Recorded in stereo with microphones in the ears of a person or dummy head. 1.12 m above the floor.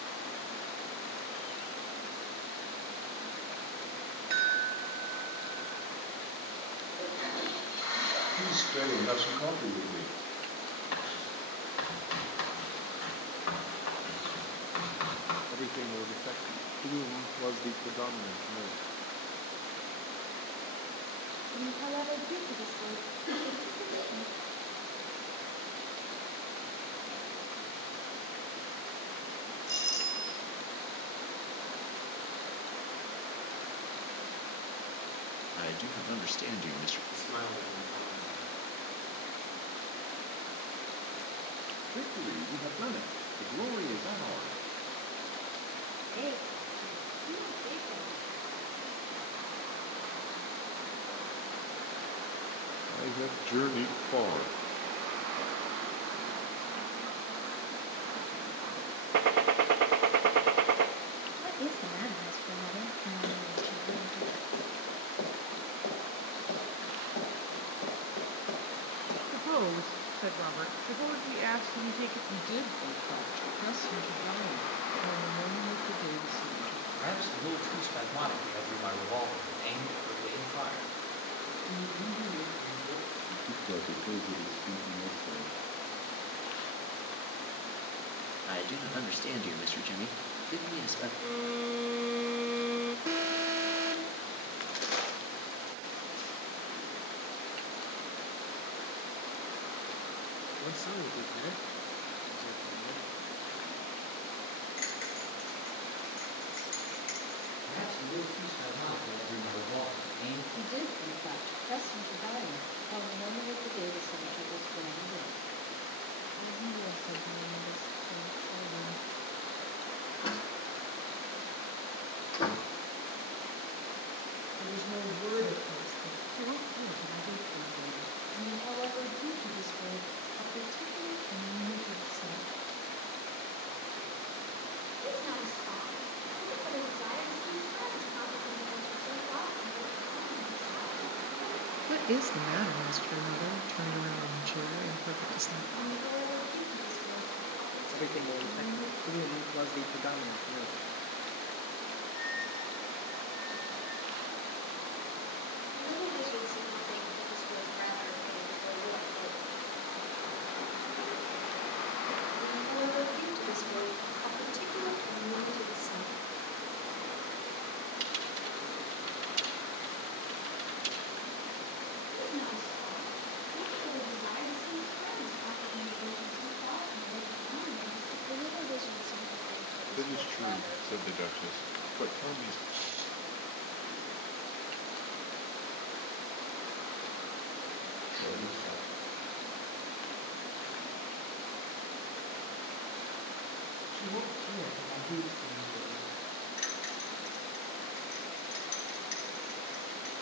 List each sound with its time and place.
4.3 s a chime: 60° right (ahead or behind), 1.7 m
7.0 s a toilet flushing: 20° left (ahead or behind), 6.5 m
8.4 s a man speaking: 5° right (ahead or behind), 5.5 m
10.9 s writing: 75° left (ahead or behind), 3.5 m
15.5 s a man speaking: 15° left (ahead or behind), 0.5 m
21.5 s a woman speaking: 30° right (ahead or behind), 1.2 m
23.2 s a cough: 90° left, 7.5 m
29.7 s a doorbell: 20° left (ahead or behind), 4.5 m
35.5 s a man speaking: 45° left (ahead or behind), 1.1 m
37.1 s a man speaking: 70° left (ahead or behind), 4.5 m
41.9 s a man speaking: 20° right (ahead or behind), 0.9 m
46.1 s a woman speaking: 30° right (ahead or behind), 1.7 m
52.9 s a man speaking: 30° left (ahead or behind), 0.6 m
59.1 s a gunshot: 55° right (ahead or behind), 0.6 m
61.4 s a woman speaking: 10° left (ahead or behind), 1.2 m
63.2 s running footsteps: 75° left (ahead or behind), 6.5 m
69.3 s a woman speaking: 60° right (ahead or behind), 0.6 m
72.3 s a woman speaking: 45° left (ahead or behind), 0.7 m
77.0 s a man speaking: 10° left (ahead or behind), 3 m
81.6 s a man speaking: 65° left (ahead or behind), 6 m
83.5 s a man speaking: 30° left (ahead or behind), 1.2 m
88.5 s a man speaking: 10° left (ahead or behind), 1.5 m
91.2 s a violin: 5° right (ahead or behind), 0.8 m
93.1 s an alarm: 15° right (ahead or behind), 1.4 m
94.4 s a crack: 70° left (ahead or behind), 2.5 m
100.6 s a man speaking: 60° left (ahead or behind), 0.5 m
104.8 s a bell: 85° left, 6.5 m
107.7 s a man speaking: 60° left (ahead or behind), 7.5 m
110.5 s a woman speaking: 15° left (ahead or behind), 2.5 m
116.4 s a woman speaking: 80° left, 0.6 m
120.2 s a door slam: 30° left (ahead or behind), 1.0 m
124.6 s a woman speaking: 15° right (ahead or behind), 4 m
126.3 s a woman speaking: 65° right (ahead or behind), 1.2 m
128.3 s a woman speaking: 20° left (ahead or behind), 5 m
135.0 s a woman speaking: 15° right (ahead or behind), 4 m
141.9 s a woman speaking: 50° right (ahead or behind), 0.7 m
145.7 s a woman speaking: 85° left, 7.5 m
147.9 s a man speaking: 45° left (ahead or behind), 0.8 m
152.1 s a flute: 80° left, 6.5 m
155.8 s a woman speaking: 60° left (ahead or behind), 3 m
162.4 s a woman speaking: 50° left (ahead or behind), 3.5 m
168.0 s typing on a keyboard: 60° right (ahead or behind), 1.8 m
172.1 s a woman speaking: 40° left (ahead or behind), 7 m
178.3 s a woman speaking: 25° right (ahead or behind), 1.4 m
180.0 s a man speaking: 45° left (ahead or behind), 0.8 m
182.7 s tearing paper: 15° right (ahead or behind), 3 m
188.1 s a man speaking: 85° left, 6 m
193.9 s a woman speaking: 30° left (ahead or behind), 5 m
196.6 s a bell: 40° left (ahead or behind), 4 m